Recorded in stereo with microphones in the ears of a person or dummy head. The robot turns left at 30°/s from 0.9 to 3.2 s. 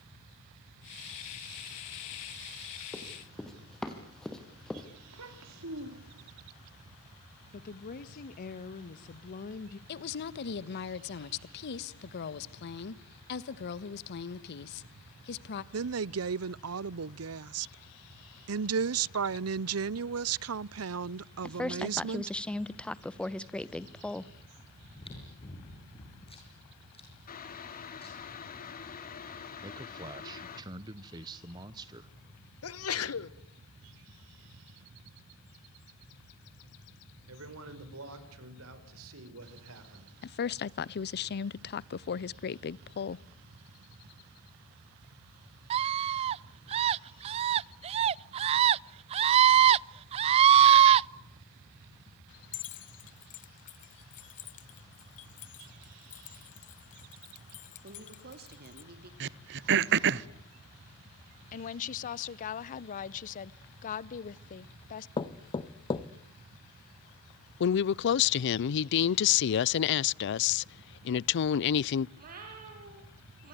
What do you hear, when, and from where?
2.9 s running footsteps: 10° left (ahead or behind), 4.5 m; by 4.9 s 5° left (ahead or behind), 3 m
5.0 s a child speaking: 85° right, 3 m
7.5 s a woman speaking: 45° left (ahead or behind), 1.4 m
9.9 s a woman speaking: 60° left (ahead or behind), 1.4 m
15.7 s a woman speaking: 75° right (ahead or behind), 0.6 m
21.4 s a woman speaking: 5° left (ahead or behind), 1.0 m
24.8 s chewing: 25° left (ahead or behind), 7.5 m
27.3 s boiling: 45° left (ahead or behind), 2 m
29.6 s a man speaking: 20° right (ahead or behind), 1.0 m
32.6 s a sneeze: 70° left (ahead or behind), 1.5 m
37.3 s a man speaking: 80° right, 6 m
40.2 s a woman speaking: 45° left (ahead or behind), 0.7 m
45.7 s a scream: 30° right (ahead or behind), 0.6 m
52.5 s keys jangling: 45° left (ahead or behind), 0.8 m
57.8 s a woman speaking: 50° right (ahead or behind), 3.5 m
59.2 s throat clearing: 60° right (ahead or behind), 0.9 m
61.5 s a woman speaking: 45° left (ahead or behind), 1.0 m
65.2 s knocking: 25° left (ahead or behind), 1.2 m
67.6 s a woman speaking: 60° left (ahead or behind), 0.5 m
72.2 s a cat meowing: 50° right (ahead or behind), 5 m